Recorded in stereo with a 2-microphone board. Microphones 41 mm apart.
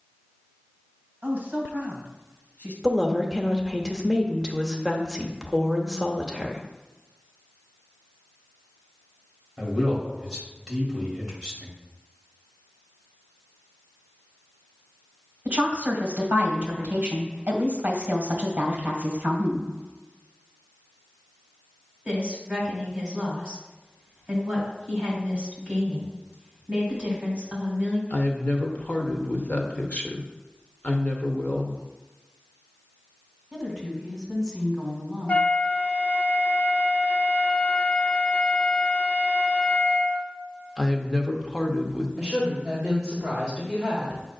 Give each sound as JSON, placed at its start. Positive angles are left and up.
{"t": 1.2, "sound": "a man speaking", "side_deg": -40, "distance_m": 2.5}
{"t": 2.8, "sound": "a woman speaking", "side_deg": -15, "distance_m": 0.9}
{"t": 9.6, "sound": "a man speaking", "side_deg": -15, "distance_m": 2.5}
{"t": 15.4, "sound": "a woman speaking", "side_deg": -35, "distance_m": 2.0}
{"t": 22.1, "sound": "a woman speaking", "side_deg": -20, "distance_m": 3.0}
{"t": 28.1, "sound": "a woman speaking", "side_deg": 40, "distance_m": 0.9}
{"t": 33.5, "sound": "a woman speaking", "side_deg": 0, "distance_m": 2.5}
{"t": 35.3, "sound": "a flute", "side_deg": 35, "distance_m": 0.8}
{"t": 40.8, "sound": "a woman speaking", "side_deg": 15, "distance_m": 0.8}
{"t": 42.2, "sound": "a woman speaking", "side_deg": -5, "distance_m": 1.7}